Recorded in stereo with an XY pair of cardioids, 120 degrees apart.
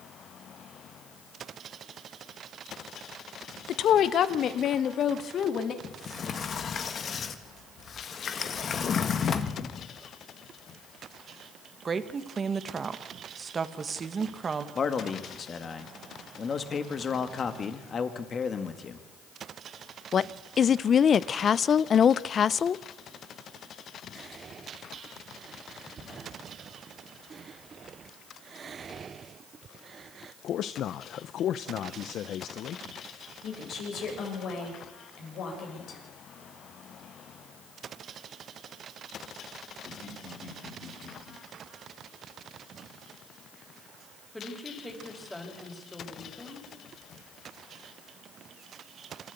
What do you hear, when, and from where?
3.7 s a woman speaking: 60° left, 0.8 m; by 5.7 s 50° left, 2.5 m
5.8 s a sliding door: 40° left, 1.5 m
11.8 s a woman speaking: 35° right, 1.5 m
14.8 s a man speaking: 35° left, 2.0 m
20.1 s a woman speaking: 40° left, 0.6 m
24.1 s whispering: 40° right, 0.6 m
30.4 s a man speaking: 60° left, 0.7 m
33.4 s a woman speaking: 60° left, 6.5 m
39.9 s laughter: 60° left, 5 m
44.3 s a woman speaking: 10° left, 5 m